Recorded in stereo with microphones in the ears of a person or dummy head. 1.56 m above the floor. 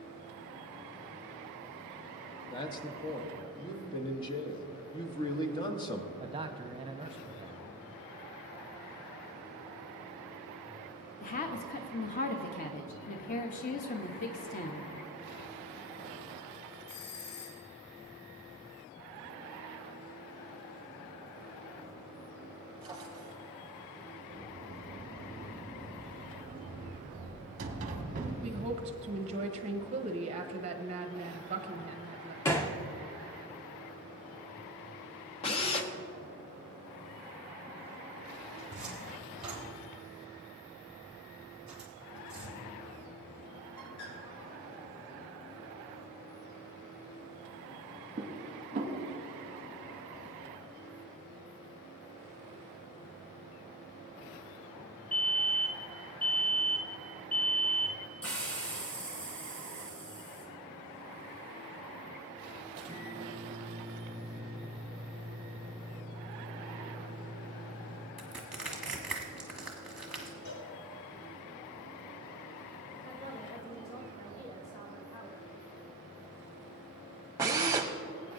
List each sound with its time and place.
2.5 s a man speaking: 20° left (ahead or behind), 1.0 m
6.2 s a man speaking: 20° right (ahead or behind), 0.7 m
11.2 s a woman speaking: 40° left (ahead or behind), 0.8 m
16.9 s a doorbell: 65° left (ahead or behind), 1.4 m
22.8 s a drawer: 30° right (ahead or behind), 3 m
24.3 s a sliding door: 40° right (ahead or behind), 1.2 m
28.4 s a woman speaking: 35° right (ahead or behind), 1.0 m
32.5 s a gunshot: 15° left (ahead or behind), 0.6 m
35.4 s a drill: 30° left (ahead or behind), 0.9 m
38.6 s a cupboard door: 5° right (ahead or behind), 3 m
43.8 s a bird: 85° left, 4 m
48.2 s dishes clattering: 35° right (ahead or behind), 1.4 m
55.1 s a fire alarm: 5° left (ahead or behind), 1.8 m
58.2 s a hiss: 10° left (ahead or behind), 1.0 m
62.7 s a microwave: 30° right (ahead or behind), 3 m
68.2 s crushing: centre (ahead or behind), 1.1 m
70.5 s a cowbell: 75° left (ahead or behind), 2 m
73.0 s a woman speaking: 20° left (ahead or behind), 1.5 m
77.4 s a drill: 15° right (ahead or behind), 0.7 m